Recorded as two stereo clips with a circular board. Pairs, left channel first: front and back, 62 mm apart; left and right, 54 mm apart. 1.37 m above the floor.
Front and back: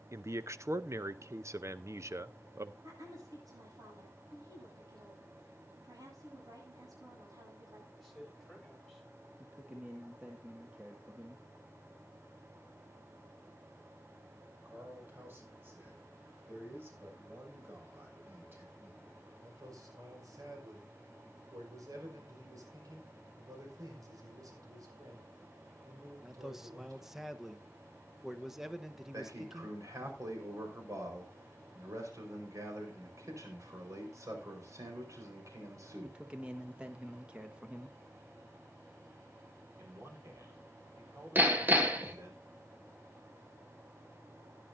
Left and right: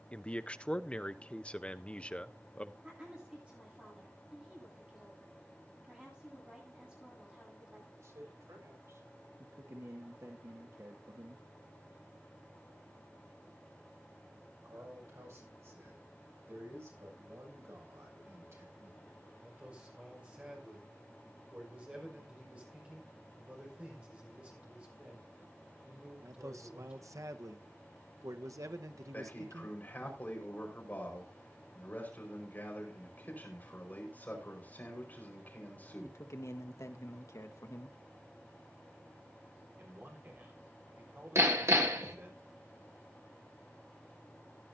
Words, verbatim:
In the extraordinary case of amnesia, a I, I must speak to my father, and he will think it over. Perhaps he will write and ask Ronald how he would like to sit. Perhaps. He took him in and fed him and cared for him. Carl Towson said, "There is but one God in eternity." Athos smiled sadly, for it was evident that he was thinking of other things as he listened to his friend. Athos smiled sadly, for it was evident that he was thinking... Becky crooned happily over her bottle, and the rest of them gathered in the kitchen for a late supper of sandwiches and canned soup. He took him in and fed him and cared for him. In one hand, he held him and said,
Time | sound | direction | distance
0.1 | a man speaking | 155° left | 0.7 m
2.8 | a woman speaking | 160° right | 8.5 m
8.0 | a man speaking | 85° right | 4 m
9.4 | a man speaking | 115° right | 1.8 m
14.6 | a man speaking | 125° right | 6.5 m
19.4 | a man speaking | 160° right | 6 m
26.2 | a man speaking | 95° right | 1.0 m
29.1 | a man speaking | 145° left | 5 m
36.0 | a man speaking | 110° left | 1.3 m
39.8 | a man speaking | 135° right | 4 m
41.4 | hammering | 120° right | 1.9 m